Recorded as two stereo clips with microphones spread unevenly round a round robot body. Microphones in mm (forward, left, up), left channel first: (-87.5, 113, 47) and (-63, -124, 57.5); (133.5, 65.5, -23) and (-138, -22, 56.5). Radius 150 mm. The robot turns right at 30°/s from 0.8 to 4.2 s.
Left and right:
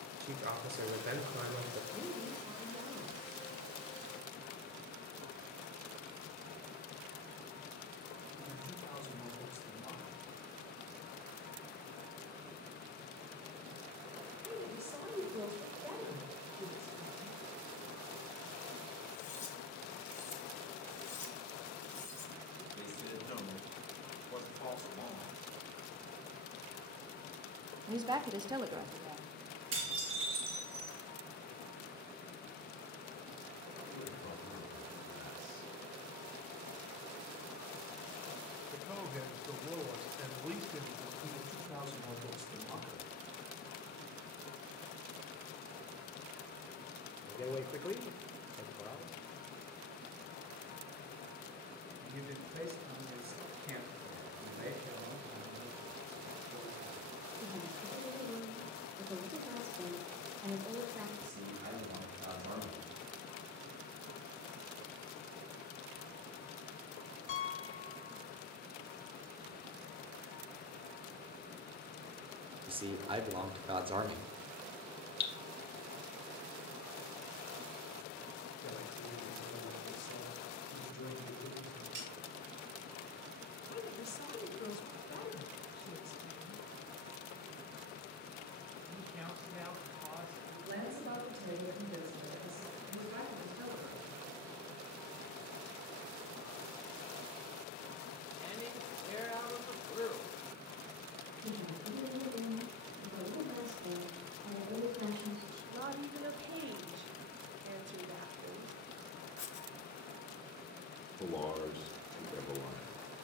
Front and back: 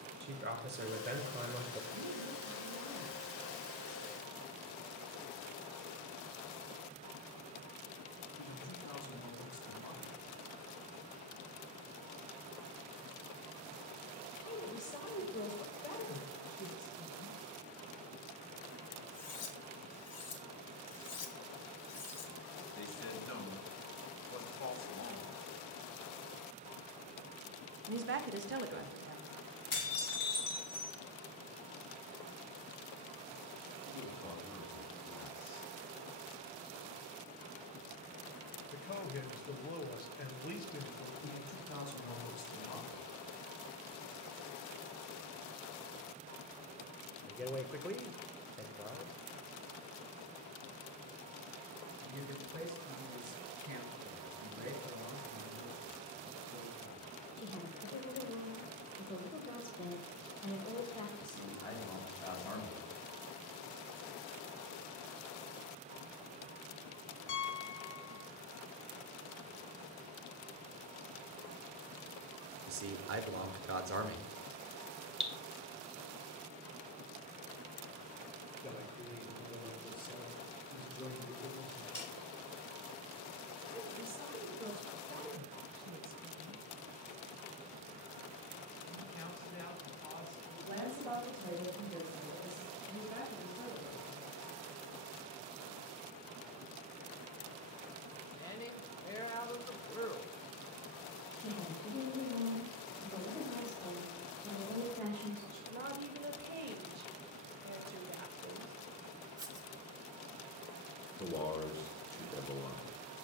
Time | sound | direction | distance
0.2 | a man speaking | 105° right | 1.0 m
1.9 | a woman speaking | 165° right | 3.5 m
8.4 | a man speaking | 25° left | 3.5 m
14.4 | a woman speaking | 5° right | 1.6 m
19.1 | cutlery clinking | 35° left | 1.7 m
22.7 | a man speaking | 40° left | 2 m
27.9 | a woman speaking | 135° right | 0.8 m
29.7 | dishes clattering | 35° right | 3 m
33.9 | a man speaking | 90° left | 2.5 m
38.7 | a man speaking | 5° left | 1.2 m
41.2 | a man speaking | 5° left | 3 m
47.2 | a man speaking | 55° left | 0.8 m
52.0 | a man speaking | 115° right | 1.8 m
57.4 | a woman speaking | 5° right | 1.3 m
61.2 | a man speaking | 45° right | 2.5 m
67.3 | a piano | 55° left | 0.8 m
72.7 | a man speaking | 135° right | 1.0 m
75.2 | dripping | 110° left | 1.9 m
78.6 | a man speaking | 90° left | 4.5 m
82.0 | a snare drum | 65° right | 5.5 m
83.7 | a woman speaking | 135° left | 1.7 m
88.8 | a man speaking | 5° left | 4.5 m
90.5 | a woman speaking | 90° right | 3 m
92.9 | a woman speaking | 85° right | 5 m
98.3 | a woman speaking | 55° left | 1.1 m
101.4 | a woman speaking | 60° right | 3.5 m
105.7 | a woman speaking | 100° right | 1.1 m
109.4 | writing | 110° left | 1.3 m
111.2 | a man speaking | 45° left | 1.1 m